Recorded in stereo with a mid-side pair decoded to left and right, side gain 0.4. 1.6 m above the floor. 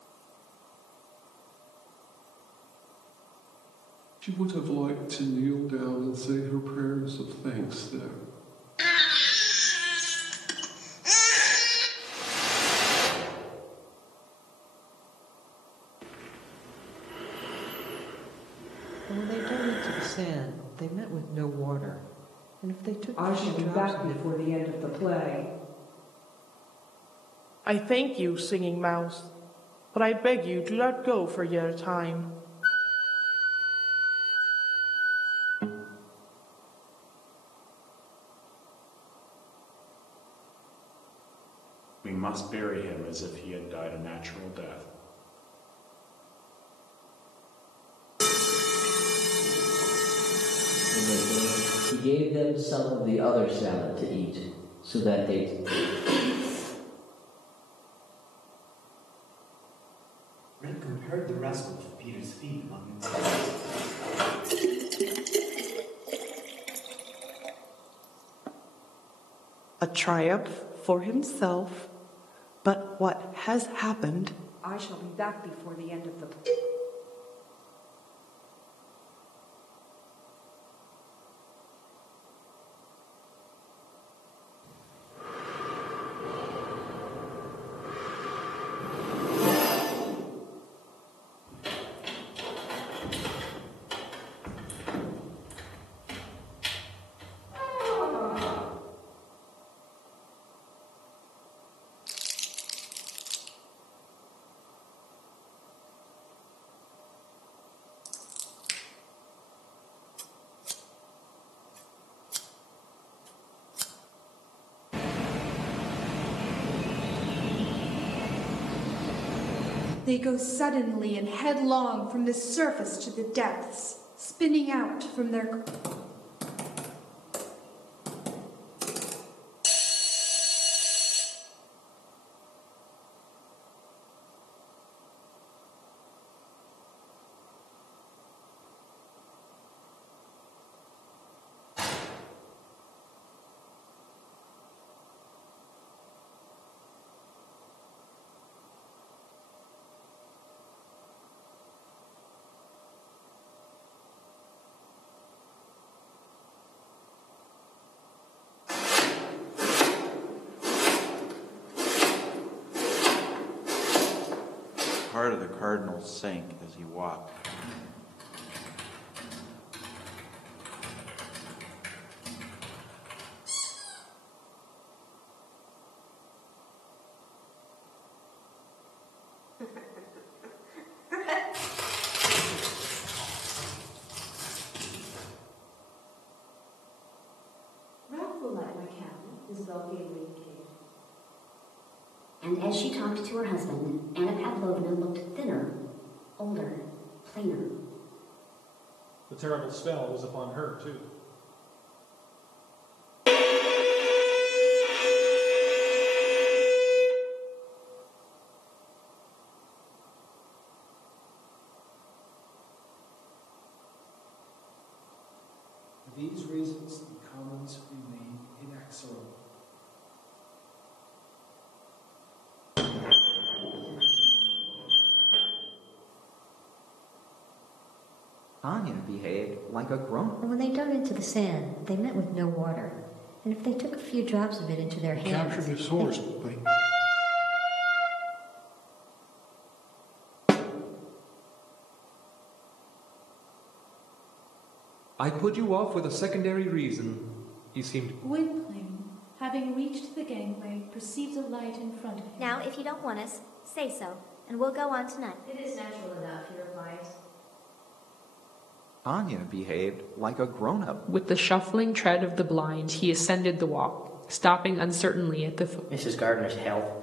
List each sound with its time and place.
4.2 s a woman speaking: 50° right, 2.5 m
8.8 s a baby crying: 35° left, 1.1 m
12.0 s a whoosh: 25° left, 2.5 m
16.0 s breathing: 20° right, 3 m
19.1 s a woman speaking: 50° right, 1.0 m
23.2 s a woman speaking: 65° left, 1.3 m
27.7 s a woman speaking: straight ahead, 0.8 m
32.6 s a flute: 65° left, 1.1 m
35.6 s a guitar: 45° right, 0.5 m
42.0 s a man speaking: 25° left, 1.5 m
48.2 s an alarm: 25° left, 1.0 m
50.9 s a man speaking: 45° left, 1.5 m
55.6 s throat clearing: 50° left, 3.5 m
60.6 s a man speaking: 70° right, 2.5 m
63.0 s a rattle: 20° left, 4 m
64.4 s a splash: 50° right, 0.6 m
69.8 s a woman speaking: 25° left, 0.6 m
74.6 s a woman speaking: 30° left, 1.5 m
76.5 s a cowbell: 25° left, 2 m
84.6 s breathing: 50° left, 4 m
88.8 s a zipper: 45° left, 4.5 m
91.5 s a squeak: 5° right, 4 m
97.5 s a squeak: 15° left, 4.5 m
102.1 s crumpling: 10° left, 1.0 m
108.0 s scissors: 25° right, 1.3 m
110.2 s scissors: 40° right, 0.6 m
114.9 s a bird: 25° left, 1.0 m
120.1 s a woman speaking: 20° right, 1.5 m
125.7 s typing on a keyboard: 5° left, 1.8 m
129.6 s a bell: 60° left, 1.6 m
141.8 s a gunshot: 25° right, 3.5 m
158.7 s chopping: 5° left, 4.5 m
165.1 s a man speaking: 25° left, 0.9 m
167.3 s typing on a keyboard: 35° left, 3.5 m
173.5 s a squeak: 40° left, 4.5 m
179.6 s laughter: 15° right, 2.5 m
181.5 s a crack: 15° left, 3.5 m
188.1 s a woman speaking: 5° left, 4 m
192.4 s a woman speaking: 10° left, 4.5 m
199.3 s a man speaking: 50° right, 1.2 m
203.3 s a violin: 55° left, 0.8 m
216.1 s a man speaking: 55° left, 4 m
222.8 s a fire alarm: 25° left, 2.0 m
228.6 s a man speaking: 60° right, 0.8 m
230.4 s a woman speaking: 35° right, 1.5 m
235.1 s a man speaking: 35° left, 1.3 m
236.7 s a trumpet: 15° left, 4.5 m
240.5 s a snare drum: straight ahead, 0.6 m
245.2 s a man speaking: 65° right, 0.7 m
248.2 s a woman speaking: 20° right, 2.5 m
252.4 s a woman speaking: 55° left, 0.7 m
255.4 s a woman speaking: 25° left, 4 m
259.1 s a man speaking: 50° right, 0.6 m
261.1 s a woman speaking: 15° left, 0.5 m
265.9 s a man speaking: 5° right, 1.8 m